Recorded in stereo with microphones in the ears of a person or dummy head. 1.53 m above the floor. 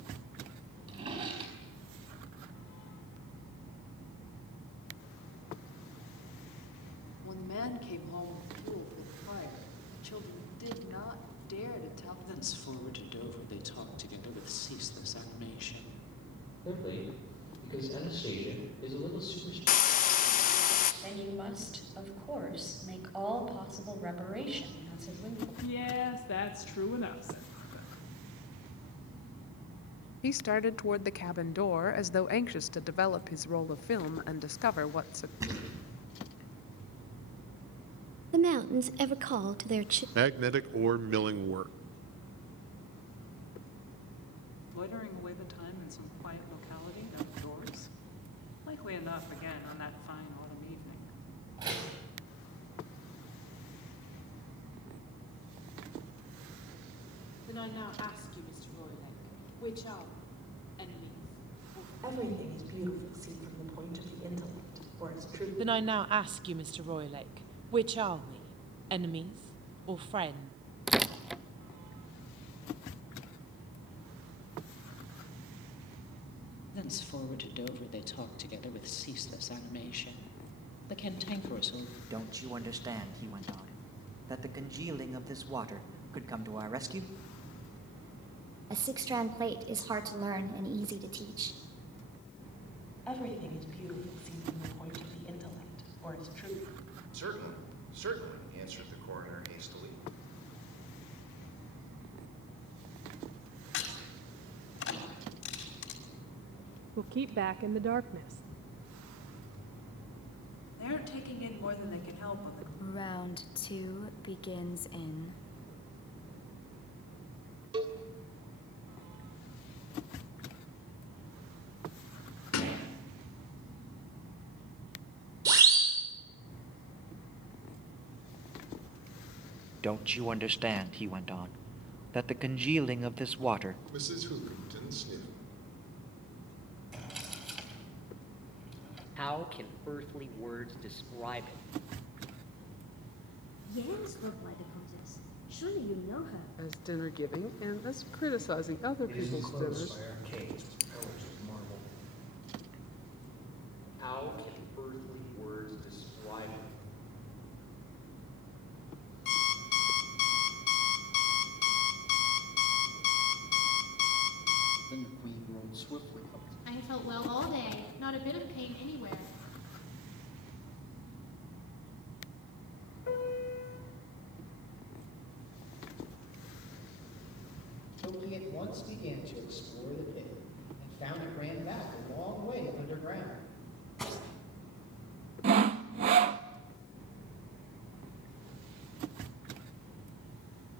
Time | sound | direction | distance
0.9 | a drawer | 30° right (ahead or behind) | 5 m
7.2 | a woman speaking | 80° left | 3.5 m
12.2 | a woman speaking | 70° left (ahead or behind) | 4 m
16.6 | a man speaking | 20° left (ahead or behind) | 7 m
19.7 | frying | 40° left (ahead or behind) | 1.3 m
21.0 | a woman speaking | 5° right (ahead or behind) | 7.5 m
25.6 | a woman speaking | 65° left (ahead or behind) | 1.6 m
30.2 | a woman speaking | 55° left (ahead or behind) | 0.6 m
35.4 | a thud | 15° right (ahead or behind) | 5.5 m
38.3 | a woman speaking | 40° right (ahead or behind) | 0.8 m
40.1 | a man speaking | 55° right (ahead or behind) | 0.8 m
44.7 | a woman speaking | 80° left | 3 m
51.6 | a door slam | 25° right (ahead or behind) | 7 m
57.5 | a woman speaking | 20° left (ahead or behind) | 5 m
62.0 | a woman speaking | 15° right (ahead or behind) | 7 m
65.6 | a woman speaking | 30° right (ahead or behind) | 1.0 m
70.9 | tearing paper | 5° right (ahead or behind) | 0.7 m
76.7 | a woman speaking | 45° left (ahead or behind) | 2.5 m
82.1 | a man speaking | 20° right (ahead or behind) | 2.5 m
88.7 | a woman speaking | 25° right (ahead or behind) | 2 m
93.1 | a woman speaking | 5° left (ahead or behind) | 8 m
97.1 | a man speaking | 70° right (ahead or behind) | 6 m
103.7 | a crack | 65° left (ahead or behind) | 5.5 m
107.0 | a woman speaking | 50° right (ahead or behind) | 0.5 m
110.8 | a woman speaking | 75° left (ahead or behind) | 4.5 m
112.8 | a woman speaking | 25° left (ahead or behind) | 1.0 m
117.7 | a cowbell | 25° right (ahead or behind) | 3 m
122.5 | a thud | 75° left (ahead or behind) | 5.5 m
125.5 | a siren | 20° right (ahead or behind) | 8.5 m
129.8 | a man speaking | 10° right (ahead or behind) | 0.9 m
133.9 | a man speaking | 80° right | 5 m
136.9 | a drawer | 5° right (ahead or behind) | 4 m
139.2 | a man speaking | 5° left (ahead or behind) | 1.6 m
143.7 | a woman speaking | 65° left (ahead or behind) | 2.0 m
146.6 | a woman speaking | 20° left (ahead or behind) | 0.9 m
149.1 | a man speaking | centre (ahead or behind) | 6 m
150.8 | scissors | 45° left (ahead or behind) | 0.7 m
154.0 | a man speaking | 20° left (ahead or behind) | 8 m
159.2 | an alarm clock | 60° left (ahead or behind) | 3 m
164.9 | a man speaking | 20° left (ahead or behind) | 4 m
166.7 | a woman speaking | 70° left (ahead or behind) | 3.5 m
173.1 | a piano | 55° left (ahead or behind) | 4 m
178.0 | a man speaking | 30° left (ahead or behind) | 7.5 m
184.0 | an alarm | centre (ahead or behind) | 8.5 m
185.4 | sawing | 30° right (ahead or behind) | 0.6 m